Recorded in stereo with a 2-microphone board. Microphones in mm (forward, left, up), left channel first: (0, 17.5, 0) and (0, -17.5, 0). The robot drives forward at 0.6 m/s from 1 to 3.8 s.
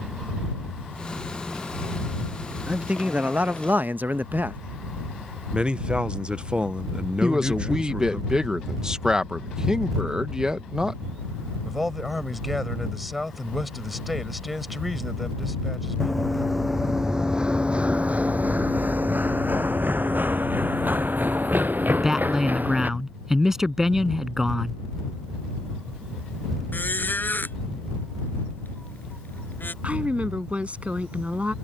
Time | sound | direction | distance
2.7 | a man speaking | 30° right (ahead or behind) | ?
5.5 | a man speaking | 30° right (ahead or behind) | ?
7.2 | a man speaking | 20° right (ahead or behind) | ?
11.7 | a man speaking | centre (ahead or behind) | ?
16.0 | running footsteps | 5° left (ahead or behind) | ?
21.9 | a man speaking | 10° right (ahead or behind) | ?
26.7 | a squeak | 70° left (ahead or behind) | ?
29.8 | a woman speaking | 40° right (ahead or behind) | ?